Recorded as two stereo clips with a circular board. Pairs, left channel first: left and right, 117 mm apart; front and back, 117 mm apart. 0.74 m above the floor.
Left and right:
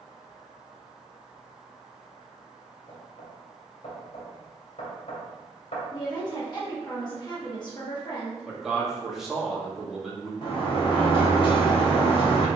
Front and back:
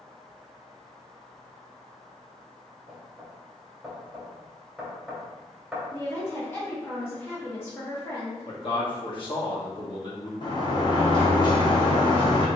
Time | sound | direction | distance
2.9 | knocking | 95° left | 1.7 m
5.9 | a woman speaking | 60° left | 1.2 m
8.5 | a man speaking | 5° right | 1.3 m
10.4 | a sliding door | 50° left | 1.0 m